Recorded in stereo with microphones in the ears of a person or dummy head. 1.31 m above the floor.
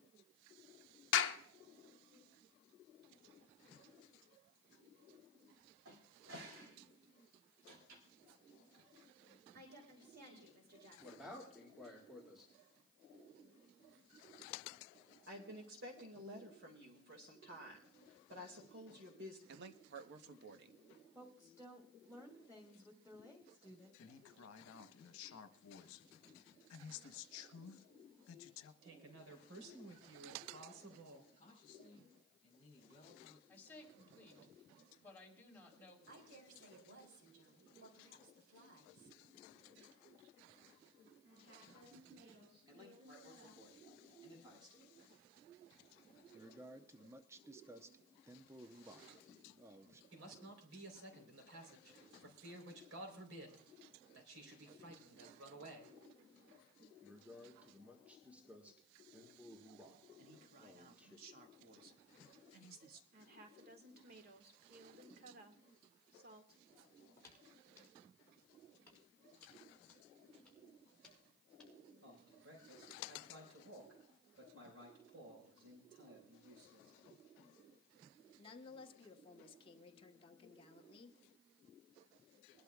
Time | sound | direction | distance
1.1 | a clap | 70° left (ahead or behind) | 0.8 m
5.8 | a cupboard door | 85° right | 2.5 m
9.5 | a woman speaking | 55° right (ahead or behind) | 3 m
11.0 | a man speaking | 5° right (ahead or behind) | 2.5 m
15.3 | a woman speaking | 60° right (ahead or behind) | 2.0 m
19.5 | a man speaking | 65° right (ahead or behind) | 1.0 m
21.1 | a woman speaking | 10° right (ahead or behind) | 1.6 m
24.0 | a man speaking | 80° left | 1.0 m
28.8 | a woman speaking | 85° right | 3.5 m
31.4 | a man speaking | 30° left (ahead or behind) | 6 m
33.5 | a woman speaking | 10° left (ahead or behind) | 4 m
36.1 | a woman speaking | 80° right | 3.5 m
41.2 | a woman speaking | 60° right (ahead or behind) | 8.5 m
42.7 | a man speaking | 25° right (ahead or behind) | 8 m
46.3 | a man speaking | 15° right (ahead or behind) | 0.8 m
50.1 | a man speaking | 80° right | 4 m
57.0 | a man speaking | 10° right (ahead or behind) | 1.6 m
60.2 | a man speaking | 55° right (ahead or behind) | 1.9 m
63.1 | a woman speaking | 45° right (ahead or behind) | 1.4 m
66.8 | footsteps | 20° left (ahead or behind) | 5.5 m
72.0 | a man speaking | 90° right | 5 m
78.4 | a woman speaking | 30° left (ahead or behind) | 1.1 m